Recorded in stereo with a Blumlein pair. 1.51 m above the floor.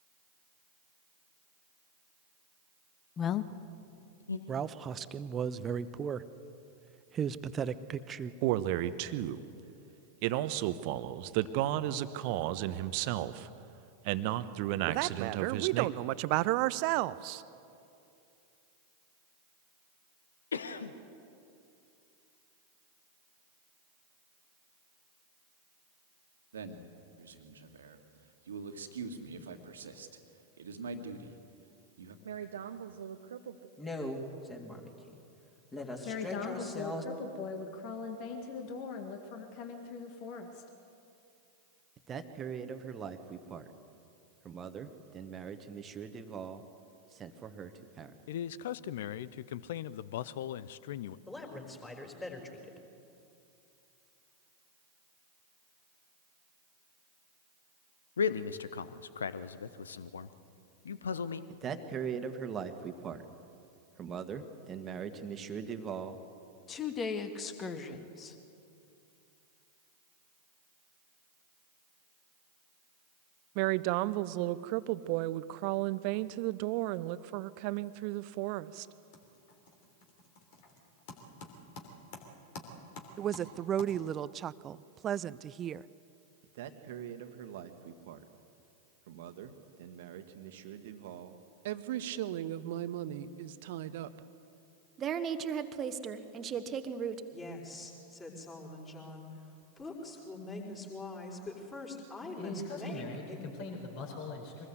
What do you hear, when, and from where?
3.2 s a woman speaking: 25° left, 0.9 m; by 4.4 s 75° left, 1.3 m
4.5 s a man speaking: 25° right, 0.9 m
8.4 s a man speaking: 45° right, 1.1 m
14.9 s a man speaking: 45° right, 0.7 m
20.5 s a cough: 70° left, 1.1 m
26.5 s a man speaking: 70° right, 2.0 m
32.2 s a woman speaking: 65° right, 0.9 m
33.8 s a woman speaking: 15° left, 3.5 m
36.0 s a woman speaking: 45° left, 2.0 m
42.0 s a man speaking: 25° right, 1.4 m
48.3 s a man speaking: 55° left, 0.6 m
51.3 s a man speaking: 15° left, 4.5 m
58.2 s a man speaking: 65° left, 0.9 m
61.5 s a man speaking: 25° right, 1.8 m
66.7 s a woman speaking: 25° left, 2 m
73.5 s a woman speaking: 45° right, 0.8 m
79.1 s typing on a keyboard: 50° left, 3 m
83.2 s a woman speaking: 25° right, 0.5 m
86.4 s a man speaking: 55° right, 1.7 m
91.7 s a woman speaking: 55° right, 1.1 m
95.0 s a woman speaking: 25° right, 1.5 m
97.3 s a woman speaking: 20° left, 5.5 m
102.4 s a man speaking: 45° left, 5 m